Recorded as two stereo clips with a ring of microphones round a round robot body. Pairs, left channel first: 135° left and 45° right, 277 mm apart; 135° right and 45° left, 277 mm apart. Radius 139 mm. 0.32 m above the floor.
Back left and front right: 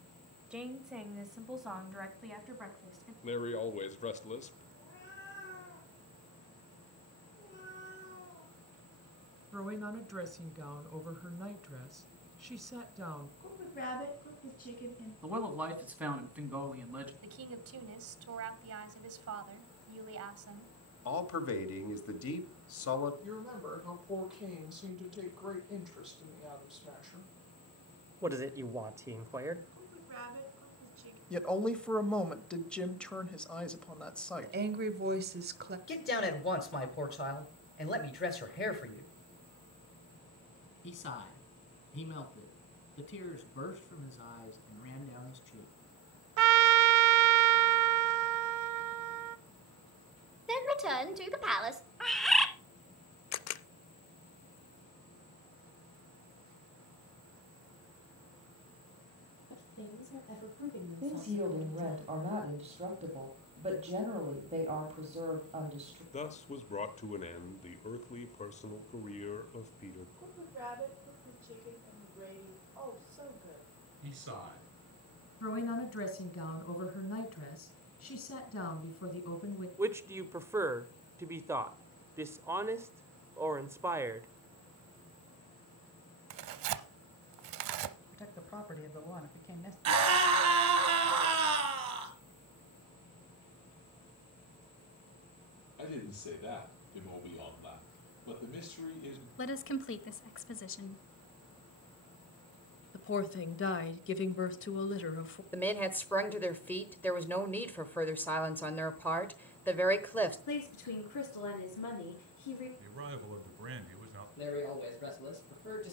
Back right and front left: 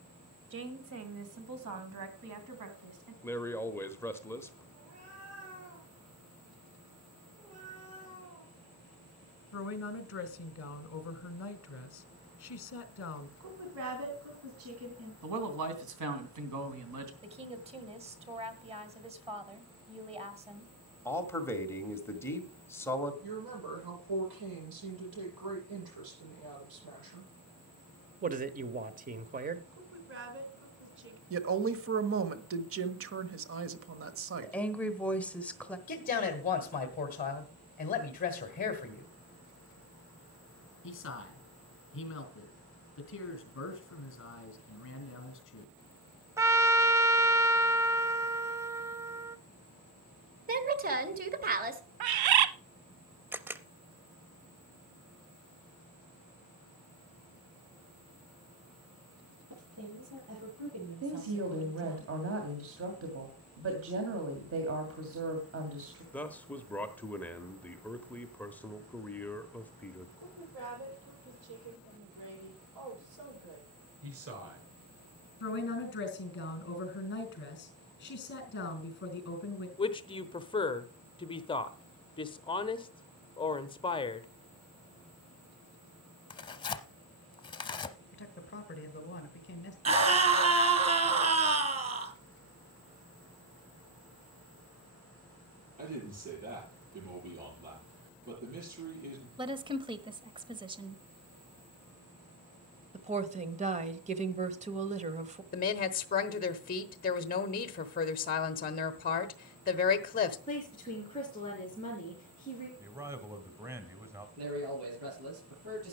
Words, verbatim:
Jane sang this simple song directly after breakfast. Mary, always restless. Throwing on a dressing gown over her nightdress, she sat down. Cook with rabbit, cook with chicken, and... The well of life is found in Fingolian legend. The king of Tunis tore out the eyes of his father, Uli-Assem. All-pervading is the deep, solid... You remember how poor King seemed to take great interest in the Atom Smasher. What is it you want, he inquired. Cook with rabbit, cook with chicken. Yet only for a moment did Jim turn his eyes upon that sight. The angry voices cleft. Get down at once, my poor child, and let me dress your hair for you. He sighed. He melted. The tears burst from his eyes and ran down his cheek. Then returned to the palace. Things are ever proving themselves. Things yielding rent are not indestructible, but generally they are preserved undestructible. Thus was brought to an end the earthly personal career of Peter. Cook with rabbit, cook with chicken, and gravy. Oh, so good. He sighed. Throwing on a dressing gown over her nightdress, she sat down before the open window. Which do you prefer to be thought, dishonest or inspired? Protect the property of the one it became necessary. I didn't say that, de Morbihan laughed, but the mystery is... Let us complete this exposition. The poor thing died, giving birth to a litter of... The men had sprung to their feet. There was no need for further silence on their part. The very cliffs... Placed between Crystal and his money, he... Re- the arrival of the brandy was not... Larry, always restless, preferred to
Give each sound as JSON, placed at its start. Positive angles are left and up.
{"t": 0.5, "sound": "a woman speaking", "azimuth_deg": 40, "distance_m": 1.9}
{"t": 3.2, "sound": "a man speaking", "azimuth_deg": 155, "distance_m": 1.0}
{"t": 4.7, "sound": "a cat meowing", "azimuth_deg": 80, "distance_m": 3.5}
{"t": 9.5, "sound": "a woman speaking", "azimuth_deg": -135, "distance_m": 1.2}
{"t": 13.4, "sound": "a woman speaking", "azimuth_deg": 75, "distance_m": 3.5}
{"t": 15.2, "sound": "a man speaking", "azimuth_deg": 40, "distance_m": 3.0}
{"t": 17.2, "sound": "a woman speaking", "azimuth_deg": -20, "distance_m": 1.7}
{"t": 21.1, "sound": "a man speaking", "azimuth_deg": 145, "distance_m": 1.9}
{"t": 23.2, "sound": "a woman speaking", "azimuth_deg": 45, "distance_m": 10.0}
{"t": 28.2, "sound": "a man speaking", "azimuth_deg": 25, "distance_m": 1.0}
{"t": 29.7, "sound": "a woman speaking", "azimuth_deg": -5, "distance_m": 3.0}
{"t": 31.3, "sound": "a woman speaking", "azimuth_deg": 50, "distance_m": 1.3}
{"t": 34.4, "sound": "a woman speaking", "azimuth_deg": -55, "distance_m": 1.2}
{"t": 35.9, "sound": "a man speaking", "azimuth_deg": 175, "distance_m": 1.7}
{"t": 40.8, "sound": "a man speaking", "azimuth_deg": 180, "distance_m": 2.5}
{"t": 46.4, "sound": "a trumpet", "azimuth_deg": -35, "distance_m": 0.5}
{"t": 50.5, "sound": "a woman speaking", "azimuth_deg": 40, "distance_m": 1.6}
{"t": 52.0, "sound": "a bird", "azimuth_deg": 45, "distance_m": 0.8}
{"t": 53.3, "sound": "a camera shutter", "azimuth_deg": 125, "distance_m": 0.6}
{"t": 59.5, "sound": "a woman speaking", "azimuth_deg": 80, "distance_m": 8.0}
{"t": 61.0, "sound": "a woman speaking", "azimuth_deg": 20, "distance_m": 2.5}
{"t": 66.1, "sound": "a man speaking", "azimuth_deg": 150, "distance_m": 0.9}
{"t": 70.2, "sound": "a woman speaking", "azimuth_deg": 40, "distance_m": 9.0}
{"t": 74.0, "sound": "a man speaking", "azimuth_deg": 5, "distance_m": 6.0}
{"t": 75.4, "sound": "a woman speaking", "azimuth_deg": 175, "distance_m": 4.5}
{"t": 79.8, "sound": "a man speaking", "azimuth_deg": -105, "distance_m": 0.8}
{"t": 86.3, "sound": "tearing paper", "azimuth_deg": -60, "distance_m": 0.7}
{"t": 88.1, "sound": "a man speaking", "azimuth_deg": -150, "distance_m": 1.4}
{"t": 89.8, "sound": "a scream", "azimuth_deg": -25, "distance_m": 2.5}
{"t": 95.8, "sound": "a man speaking", "azimuth_deg": 105, "distance_m": 9.0}
{"t": 99.4, "sound": "a woman speaking", "azimuth_deg": 110, "distance_m": 1.2}
{"t": 102.9, "sound": "a woman speaking", "azimuth_deg": 105, "distance_m": 1.3}
{"t": 105.5, "sound": "a woman speaking", "azimuth_deg": -145, "distance_m": 1.0}
{"t": 110.5, "sound": "a woman speaking", "azimuth_deg": 150, "distance_m": 4.0}
{"t": 112.8, "sound": "a man speaking", "azimuth_deg": -30, "distance_m": 1.5}
{"t": 114.4, "sound": "a man speaking", "azimuth_deg": 85, "distance_m": 7.5}